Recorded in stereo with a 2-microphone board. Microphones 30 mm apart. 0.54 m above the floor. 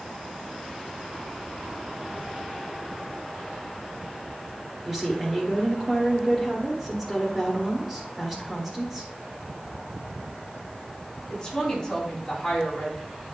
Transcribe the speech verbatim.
You see any good in acquiring good habits instead of bad ones? Asked Constance. It swung itself into the higher red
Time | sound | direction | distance
4.8 | a woman speaking | 5° right (ahead or behind) | 1.3 m
11.3 | a woman speaking | 25° left (ahead or behind) | 4 m